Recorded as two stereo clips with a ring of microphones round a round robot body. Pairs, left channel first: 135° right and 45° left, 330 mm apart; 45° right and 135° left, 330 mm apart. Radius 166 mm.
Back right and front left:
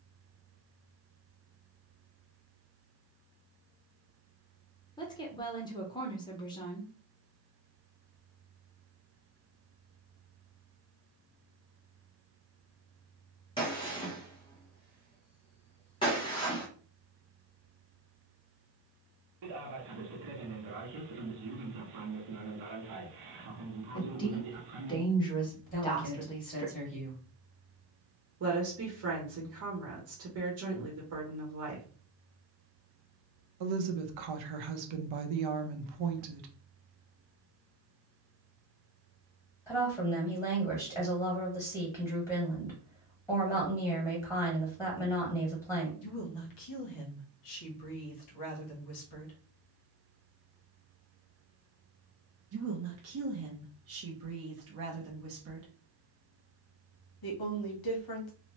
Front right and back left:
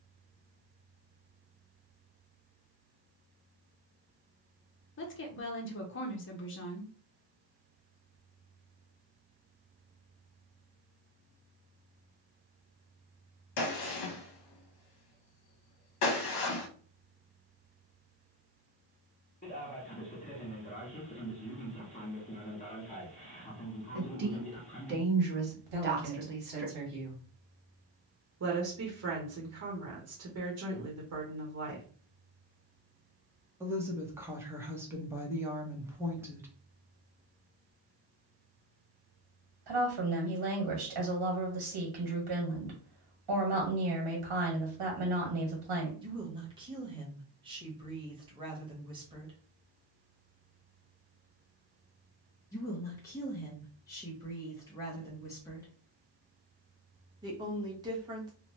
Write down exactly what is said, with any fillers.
Let's get well into a corner, said Brujon. Deep, dangerous, delicate, delicately said Sir Hugh. Let us be friends and comrades to bear jointly the burden of life. Elizabeth caught her husband by the arm and pointed. Cut off from them, he languished as a lover of the sea can droop inland, or a mountaineer may pine in the flat monotony of the plain. You will not kill him, she breathed rather than whispered. You will not kill him, she breathed rather than whispered. The only difference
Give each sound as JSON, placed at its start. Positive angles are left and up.
{"t": 5.0, "sound": "a woman speaking", "azimuth_deg": -65, "distance_m": 0.6}
{"t": 13.6, "sound": "a gunshot", "azimuth_deg": -60, "distance_m": 0.8}
{"t": 19.4, "sound": "a man speaking", "azimuth_deg": 20, "distance_m": 1.0}
{"t": 23.9, "sound": "a woman speaking", "azimuth_deg": 160, "distance_m": 0.9}
{"t": 25.7, "sound": "a woman speaking", "azimuth_deg": 150, "distance_m": 1.6}
{"t": 28.4, "sound": "a woman speaking", "azimuth_deg": 95, "distance_m": 0.9}
{"t": 33.6, "sound": "a woman speaking", "azimuth_deg": 55, "distance_m": 0.7}
{"t": 39.7, "sound": "a woman speaking", "azimuth_deg": 145, "distance_m": 1.6}
{"t": 46.0, "sound": "a woman speaking", "azimuth_deg": -150, "distance_m": 1.0}
{"t": 52.5, "sound": "a woman speaking", "azimuth_deg": 30, "distance_m": 0.8}
{"t": 57.2, "sound": "a woman speaking", "azimuth_deg": -150, "distance_m": 1.1}